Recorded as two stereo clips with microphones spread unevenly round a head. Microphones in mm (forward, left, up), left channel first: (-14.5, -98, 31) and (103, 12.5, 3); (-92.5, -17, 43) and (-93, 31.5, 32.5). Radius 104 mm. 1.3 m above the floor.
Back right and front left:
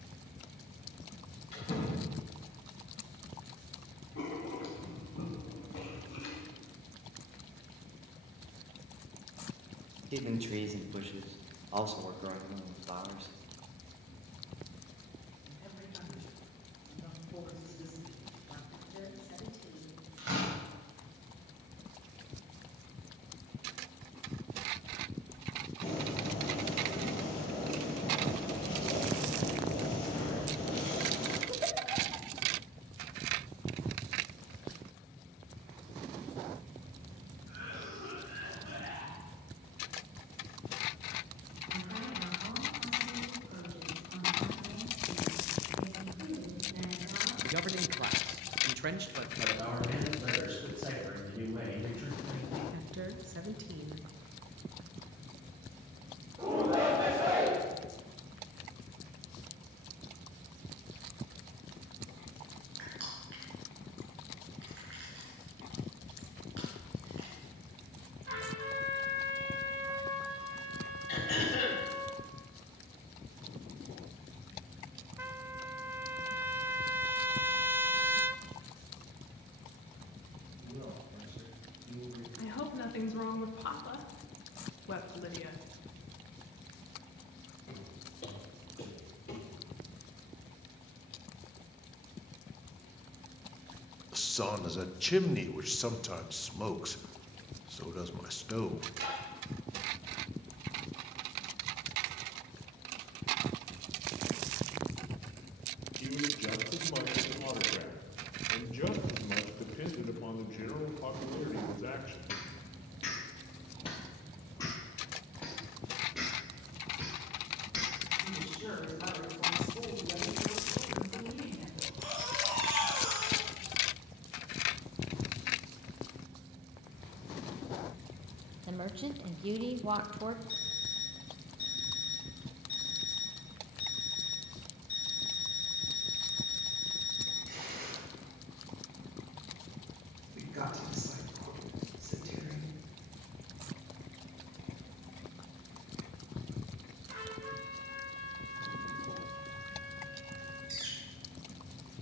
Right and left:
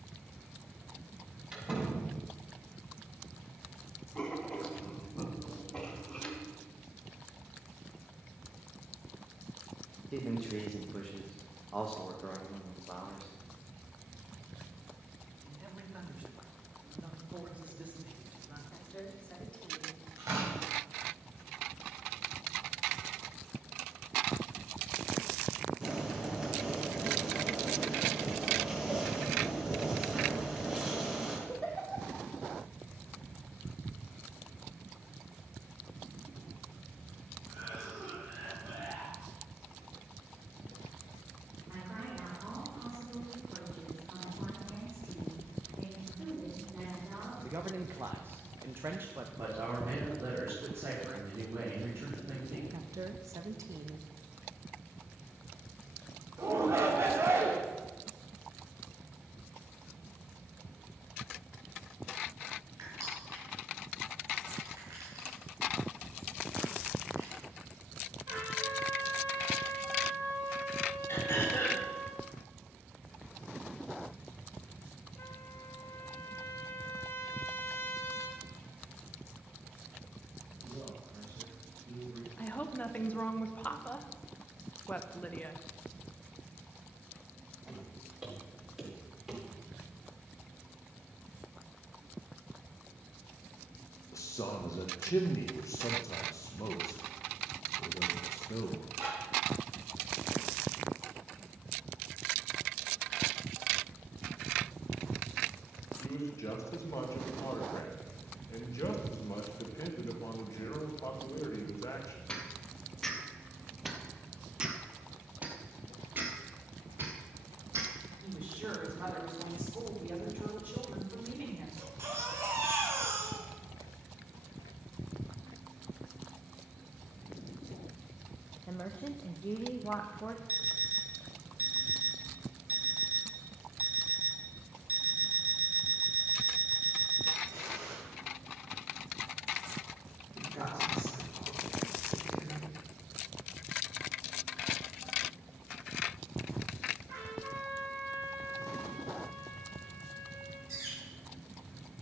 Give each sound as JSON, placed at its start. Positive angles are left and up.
{"t": 1.5, "sound": "a door slam", "azimuth_deg": 165, "distance_m": 6.0}
{"t": 4.2, "sound": "writing", "azimuth_deg": -160, "distance_m": 2.5}
{"t": 10.1, "sound": "a man speaking", "azimuth_deg": -5, "distance_m": 1.5}
{"t": 15.4, "sound": "a man speaking", "azimuth_deg": 150, "distance_m": 3.0}
{"t": 18.7, "sound": "a woman speaking", "azimuth_deg": -155, "distance_m": 3.5}
{"t": 20.2, "sound": "tearing paper", "azimuth_deg": 60, "distance_m": 6.5}
{"t": 25.8, "sound": "boiling", "azimuth_deg": 165, "distance_m": 6.0}
{"t": 31.5, "sound": "a giggle", "azimuth_deg": -20, "distance_m": 1.1}
{"t": 37.5, "sound": "a cough", "azimuth_deg": 55, "distance_m": 7.5}
{"t": 41.7, "sound": "a woman speaking", "azimuth_deg": 15, "distance_m": 3.5}
{"t": 47.4, "sound": "a man speaking", "azimuth_deg": 30, "distance_m": 0.9}
{"t": 49.4, "sound": "a man speaking", "azimuth_deg": 115, "distance_m": 4.0}
{"t": 52.7, "sound": "a woman speaking", "azimuth_deg": 70, "distance_m": 1.1}
{"t": 56.4, "sound": "a shout", "azimuth_deg": 115, "distance_m": 3.0}
{"t": 62.8, "sound": "crushing", "azimuth_deg": 80, "distance_m": 6.0}
{"t": 68.3, "sound": "a trumpet", "azimuth_deg": 65, "distance_m": 4.5}
{"t": 71.1, "sound": "throat clearing", "azimuth_deg": -120, "distance_m": 4.0}
{"t": 75.2, "sound": "a trumpet", "azimuth_deg": -35, "distance_m": 0.5}
{"t": 80.6, "sound": "a man speaking", "azimuth_deg": 80, "distance_m": 5.5}
{"t": 82.4, "sound": "a woman speaking", "azimuth_deg": -150, "distance_m": 1.3}
{"t": 87.7, "sound": "footsteps", "azimuth_deg": 165, "distance_m": 6.5}
{"t": 94.1, "sound": "a man speaking", "azimuth_deg": -45, "distance_m": 1.0}
{"t": 99.0, "sound": "tapping", "azimuth_deg": 30, "distance_m": 7.0}
{"t": 106.0, "sound": "a man speaking", "azimuth_deg": -100, "distance_m": 2.0}
{"t": 112.3, "sound": "footsteps", "azimuth_deg": -145, "distance_m": 2.0}
{"t": 118.2, "sound": "a woman speaking", "azimuth_deg": 145, "distance_m": 5.5}
{"t": 121.8, "sound": "a baby crying", "azimuth_deg": 120, "distance_m": 3.0}
{"t": 128.7, "sound": "a woman speaking", "azimuth_deg": -15, "distance_m": 0.8}
{"t": 130.5, "sound": "an alarm clock", "azimuth_deg": 145, "distance_m": 1.5}
{"t": 137.5, "sound": "a gunshot", "azimuth_deg": 20, "distance_m": 4.5}
{"t": 140.3, "sound": "a woman speaking", "azimuth_deg": 35, "distance_m": 4.0}
{"t": 147.1, "sound": "a trumpet", "azimuth_deg": 95, "distance_m": 7.5}
{"t": 150.7, "sound": "a bird", "azimuth_deg": 50, "distance_m": 7.5}